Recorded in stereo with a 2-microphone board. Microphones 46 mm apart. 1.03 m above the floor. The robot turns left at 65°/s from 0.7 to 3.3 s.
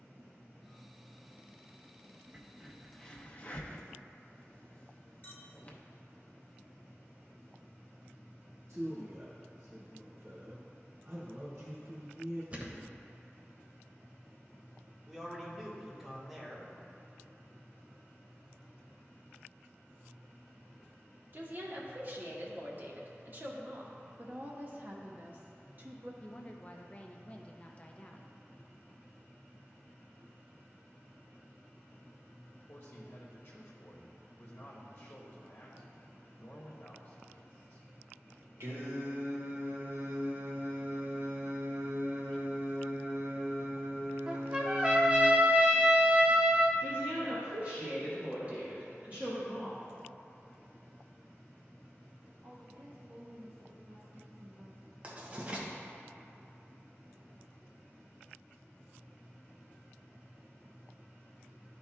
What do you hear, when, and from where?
2.3 s a crack: 25° right (ahead or behind), 0.7 m; by 5.8 s 30° left (ahead or behind), 0.7 m
5.2 s a clink: 50° left (ahead or behind), 0.8 m
8.7 s a man speaking: 75° right (ahead or behind), 2 m
12.5 s a thud: 30° right (ahead or behind), 0.9 m
15.1 s a man speaking: 10° right (ahead or behind), 1.3 m
21.3 s a woman speaking: 45° right (ahead or behind), 1.0 m
24.2 s a woman speaking: 40° right (ahead or behind), 0.8 m
26.2 s a woman speaking: 25° left (ahead or behind), 0.5 m
32.5 s a man speaking: 50° left (ahead or behind), 1.0 m
38.6 s singing: 70° right (ahead or behind), 1.6 m
44.3 s a trumpet: 20° right (ahead or behind), 0.6 m
46.8 s a woman speaking: 30° right (ahead or behind), 1.4 m
52.4 s a woman speaking: 50° right (ahead or behind), 0.9 m
55.0 s writing: 30° right (ahead or behind), 1.0 m